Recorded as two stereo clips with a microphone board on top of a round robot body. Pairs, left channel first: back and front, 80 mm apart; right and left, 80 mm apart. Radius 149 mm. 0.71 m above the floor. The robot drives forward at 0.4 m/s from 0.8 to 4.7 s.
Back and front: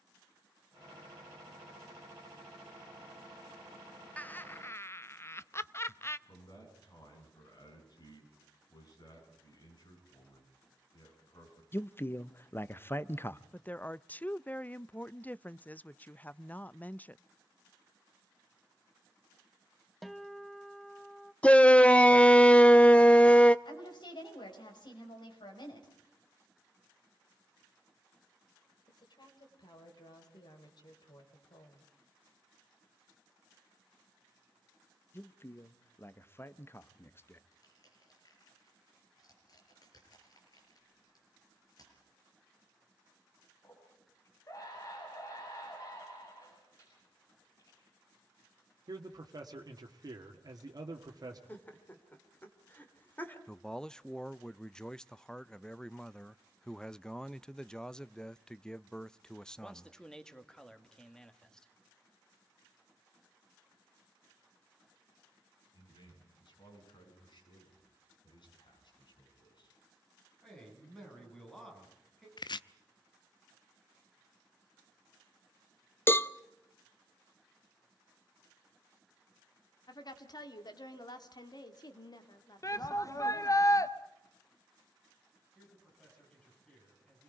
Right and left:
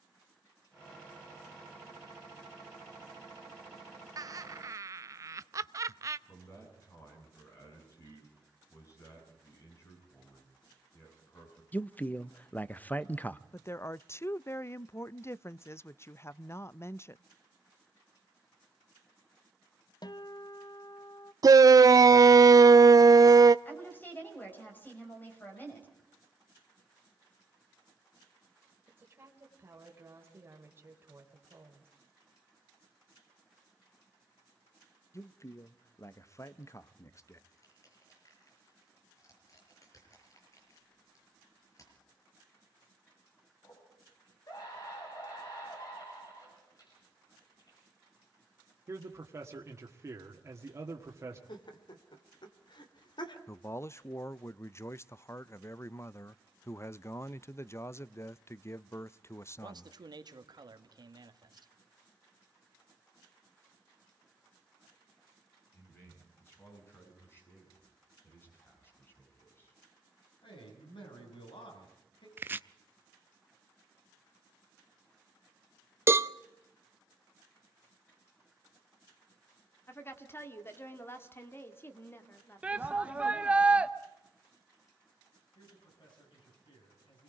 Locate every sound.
4.2 s laughter: 110° left, 0.8 m; by 6.2 s 130° left, 0.9 m
6.3 s a man speaking: 140° right, 8.5 m
11.7 s a man speaking: 145° right, 0.8 m
13.5 s a woman speaking: 125° right, 0.5 m
20.0 s a guitar: 90° right, 0.9 m
21.4 s a shout: 110° left, 0.6 m
23.6 s a woman speaking: 155° right, 5.5 m
28.9 s a woman speaking: 150° left, 3.5 m
35.1 s a man speaking: 130° right, 1.1 m
37.5 s crushing: 140° right, 7 m
43.6 s a scream: 135° right, 6.5 m
48.9 s a man speaking: 35° left, 1.6 m
51.5 s laughter: 110° right, 2.5 m
53.5 s a man speaking: 105° right, 0.6 m
59.6 s a man speaking: 100° left, 2.0 m
65.7 s a man speaking: 155° right, 8.5 m
70.4 s a man speaking: 95° right, 7.5 m
72.4 s chopping: 155° left, 0.6 m
76.1 s a cowbell: 135° left, 0.9 m
79.9 s a woman speaking: 150° right, 2 m
82.6 s a shout: 160° left, 1.0 m
85.5 s a man speaking: 100° right, 9 m